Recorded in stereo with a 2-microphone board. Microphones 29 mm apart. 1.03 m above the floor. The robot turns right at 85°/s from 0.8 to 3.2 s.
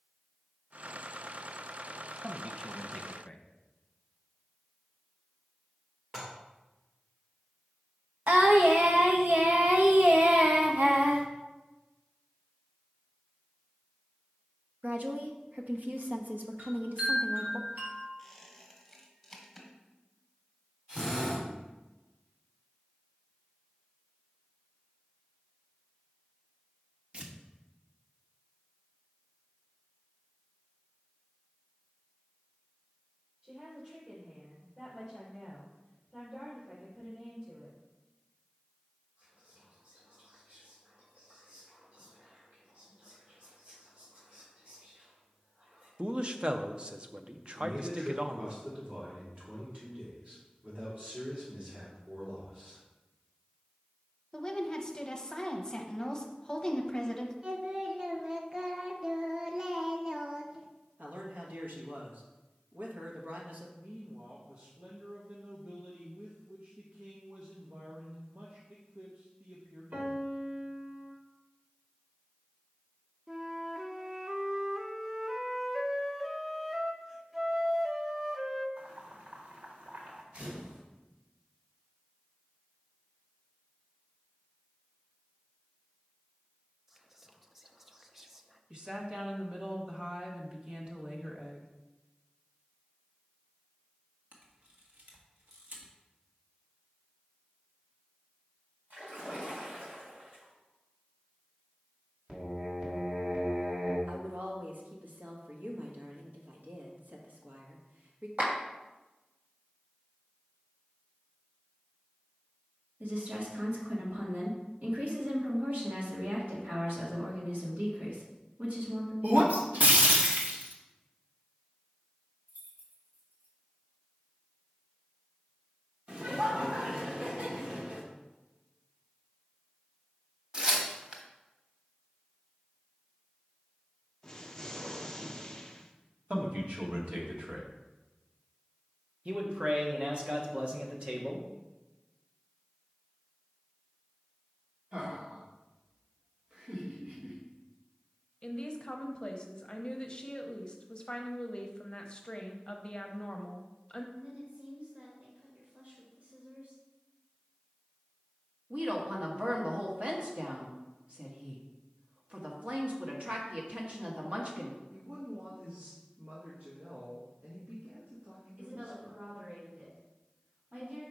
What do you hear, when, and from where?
2.2 s a man speaking: 40° right, 0.7 m; by 3.4 s 40° left, 0.7 m
6.1 s dishes clattering: 20° right (ahead or behind), 1.3 m
8.3 s singing: 75° right (ahead or behind), 0.9 m
14.8 s a woman speaking: 75° right (ahead or behind), 0.8 m
16.6 s a chime: 50° right (ahead or behind), 1.8 m
18.2 s a squeak: 5° right (ahead or behind), 1.4 m
20.9 s a drill: 35° right (ahead or behind), 3 m
27.1 s tearing paper: 40° right (ahead or behind), 0.8 m
33.4 s a woman speaking: 30° right (ahead or behind), 3.5 m
39.2 s whispering: 60° right (ahead or behind), 1.7 m
46.0 s a man speaking: 35° right (ahead or behind), 0.6 m
47.5 s a man speaking: 45° right (ahead or behind), 3 m
54.3 s a woman speaking: 25° left (ahead or behind), 0.9 m
57.4 s singing: 25° right (ahead or behind), 0.7 m
61.0 s a man speaking: 70° right (ahead or behind), 1.4 m
63.8 s a man speaking: 75° right (ahead or behind), 1.2 m
69.9 s a piano: 60° right (ahead or behind), 1.4 m
73.3 s a flute: 15° right (ahead or behind), 0.6 m
78.8 s boiling: 60° right (ahead or behind), 1.3 m
80.3 s a camera shutter: 65° right (ahead or behind), 1.7 m
86.9 s whispering: 10° right (ahead or behind), 0.6 m
88.7 s a woman speaking: 35° right (ahead or behind), 1.3 m
94.3 s a camera shutter: 75° right (ahead or behind), 1.3 m
98.9 s a splash: 70° right (ahead or behind), 3.5 m
102.3 s singing: 35° right (ahead or behind), 1.4 m
104.1 s a woman speaking: 80° right, 1.4 m
108.4 s a clap: 50° right (ahead or behind), 1.3 m
113.0 s a woman speaking: 70° right (ahead or behind), 1.9 m
119.2 s breaking glass: 75° right (ahead or behind), 0.9 m
122.5 s keys jangling: 85° right, 3 m
126.1 s laughter: 45° right (ahead or behind), 1.4 m
130.5 s tearing paper: 35° right (ahead or behind), 1.3 m
134.2 s an explosion: 20° left (ahead or behind), 0.7 m
136.3 s a man speaking: 55° right (ahead or behind), 1.4 m
139.2 s a man speaking: 40° right (ahead or behind), 1.1 m
144.9 s laughter: 60° right (ahead or behind), 1.8 m
148.4 s a woman speaking: 35° left (ahead or behind), 0.8 m
154.2 s a woman speaking: 55° right (ahead or behind), 1.7 m
158.7 s a woman speaking: 45° right (ahead or behind), 1.4 m
164.9 s a woman speaking: 75° right (ahead or behind), 1.7 m
168.6 s a woman speaking: 60° right (ahead or behind), 3 m